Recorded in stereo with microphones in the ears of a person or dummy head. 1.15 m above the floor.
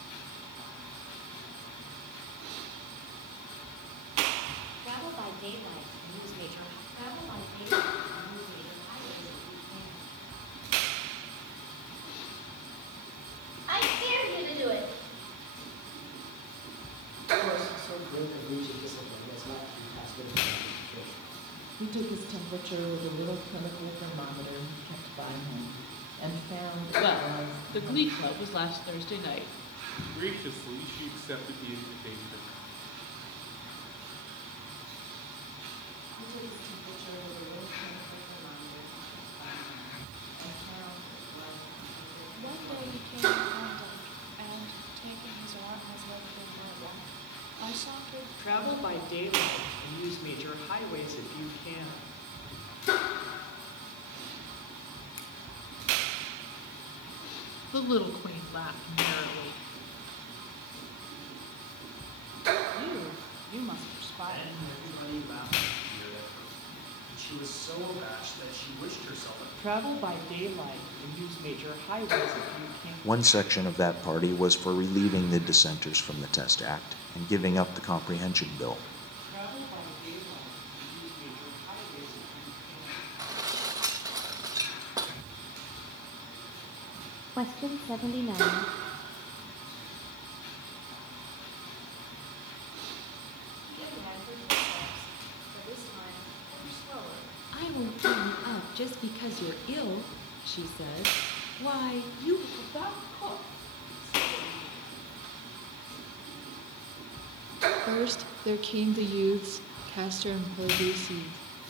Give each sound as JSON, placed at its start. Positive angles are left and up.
{"t": 4.8, "sound": "a woman speaking", "side_deg": -30, "distance_m": 3.5}
{"t": 6.9, "sound": "a woman speaking", "side_deg": -85, "distance_m": 5.0}
{"t": 13.7, "sound": "a woman speaking", "side_deg": -45, "distance_m": 5.0}
{"t": 17.4, "sound": "a man speaking", "side_deg": -70, "distance_m": 7.5}
{"t": 21.8, "sound": "a woman speaking", "side_deg": -40, "distance_m": 1.1}
{"t": 27.0, "sound": "a woman speaking", "side_deg": 55, "distance_m": 1.3}
{"t": 30.1, "sound": "a man speaking", "side_deg": -10, "distance_m": 1.4}
{"t": 36.2, "sound": "a woman speaking", "side_deg": -75, "distance_m": 6.5}
{"t": 42.4, "sound": "a woman speaking", "side_deg": -40, "distance_m": 1.6}
{"t": 48.4, "sound": "a woman speaking", "side_deg": 60, "distance_m": 2.0}
{"t": 55.2, "sound": "a finger snap", "side_deg": 25, "distance_m": 0.7}
{"t": 57.7, "sound": "a woman speaking", "side_deg": 75, "distance_m": 1.0}
{"t": 62.7, "sound": "a woman speaking", "side_deg": -25, "distance_m": 1.3}
{"t": 64.3, "sound": "a man speaking", "side_deg": -80, "distance_m": 4.5}
{"t": 69.6, "sound": "a woman speaking", "side_deg": -35, "distance_m": 1.3}
{"t": 73.0, "sound": "a man speaking", "side_deg": 15, "distance_m": 0.5}
{"t": 79.2, "sound": "a woman speaking", "side_deg": -35, "distance_m": 6.0}
{"t": 83.2, "sound": "dishes clattering", "side_deg": -15, "distance_m": 0.7}
{"t": 87.4, "sound": "a woman speaking", "side_deg": -5, "distance_m": 0.8}
{"t": 93.7, "sound": "a woman speaking", "side_deg": -30, "distance_m": 4.5}
{"t": 97.5, "sound": "a woman speaking", "side_deg": 50, "distance_m": 0.9}
{"t": 102.6, "sound": "a woman speaking", "side_deg": 10, "distance_m": 1.6}
{"t": 107.9, "sound": "a woman speaking", "side_deg": -30, "distance_m": 0.6}